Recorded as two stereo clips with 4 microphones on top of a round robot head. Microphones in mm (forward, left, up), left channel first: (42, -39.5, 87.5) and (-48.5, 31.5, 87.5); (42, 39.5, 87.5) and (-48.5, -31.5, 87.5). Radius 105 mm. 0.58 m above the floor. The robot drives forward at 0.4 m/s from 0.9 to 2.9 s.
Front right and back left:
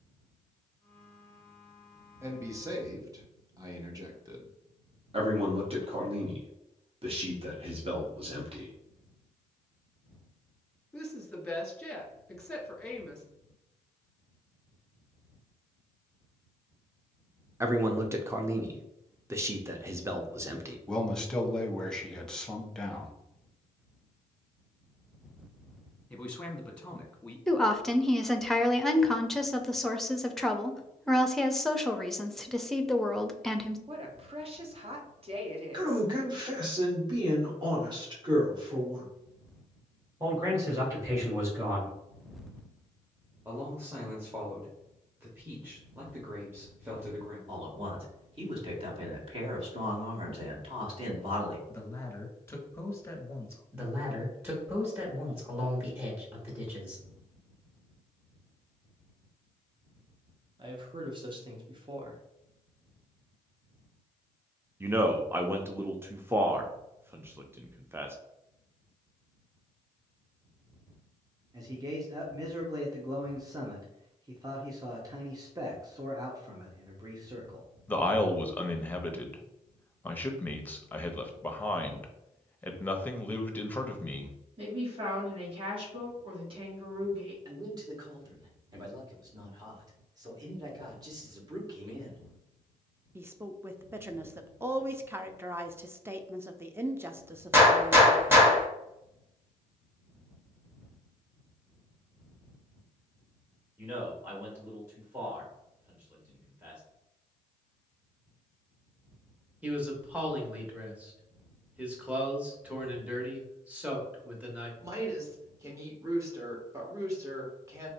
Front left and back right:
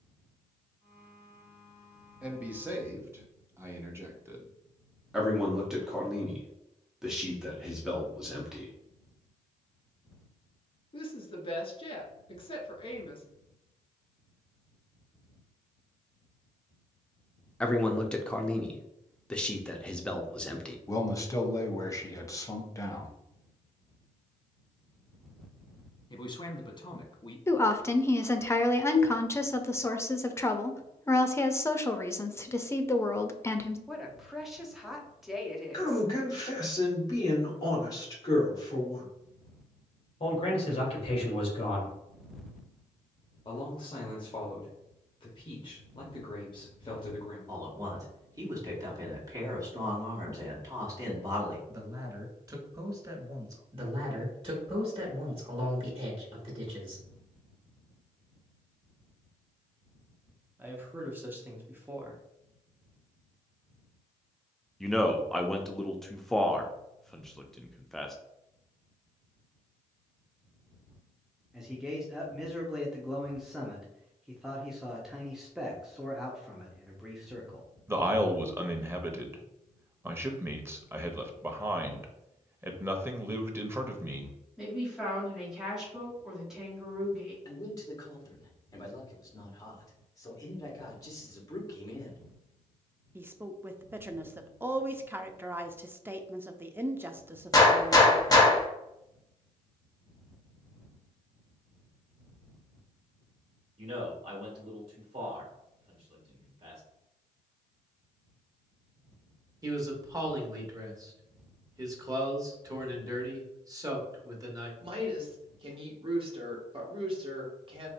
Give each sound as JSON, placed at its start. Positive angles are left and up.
{"t": 2.2, "sound": "a man speaking", "azimuth_deg": 155, "distance_m": 1.0}
{"t": 5.1, "sound": "a man speaking", "azimuth_deg": 135, "distance_m": 1.0}
{"t": 10.9, "sound": "a woman speaking", "azimuth_deg": 45, "distance_m": 1.6}
{"t": 17.6, "sound": "a man speaking", "azimuth_deg": 110, "distance_m": 0.7}
{"t": 20.9, "sound": "a man speaking", "azimuth_deg": 40, "distance_m": 1.0}
{"t": 26.1, "sound": "a man speaking", "azimuth_deg": 35, "distance_m": 1.1}
{"t": 27.5, "sound": "a woman speaking", "azimuth_deg": 45, "distance_m": 0.6}
{"t": 33.9, "sound": "a woman speaking", "azimuth_deg": 130, "distance_m": 1.1}
{"t": 35.7, "sound": "a woman speaking", "azimuth_deg": 95, "distance_m": 1.9}
{"t": 40.2, "sound": "a man speaking", "azimuth_deg": 75, "distance_m": 1.8}
{"t": 43.5, "sound": "a man speaking", "azimuth_deg": 75, "distance_m": 1.1}
{"t": 47.5, "sound": "a man speaking", "azimuth_deg": 165, "distance_m": 1.9}
{"t": 51.7, "sound": "a man speaking", "azimuth_deg": -100, "distance_m": 1.4}
{"t": 53.7, "sound": "a man speaking", "azimuth_deg": -160, "distance_m": 1.5}
{"t": 60.6, "sound": "a man speaking", "azimuth_deg": 155, "distance_m": 0.9}
{"t": 64.8, "sound": "a man speaking", "azimuth_deg": 120, "distance_m": 0.6}
{"t": 71.5, "sound": "a man speaking", "azimuth_deg": 135, "distance_m": 0.9}
{"t": 77.9, "sound": "a man speaking", "azimuth_deg": -100, "distance_m": 0.8}
{"t": 84.6, "sound": "a man speaking", "azimuth_deg": 135, "distance_m": 1.6}
{"t": 87.5, "sound": "a man speaking", "azimuth_deg": 90, "distance_m": 1.4}
{"t": 93.2, "sound": "a woman speaking", "azimuth_deg": 175, "distance_m": 0.6}
{"t": 97.5, "sound": "a gunshot", "azimuth_deg": 80, "distance_m": 1.2}
{"t": 103.8, "sound": "a man speaking", "azimuth_deg": -160, "distance_m": 1.4}
{"t": 109.6, "sound": "a man speaking", "azimuth_deg": -155, "distance_m": 1.3}
{"t": 114.8, "sound": "a woman speaking", "azimuth_deg": -160, "distance_m": 1.4}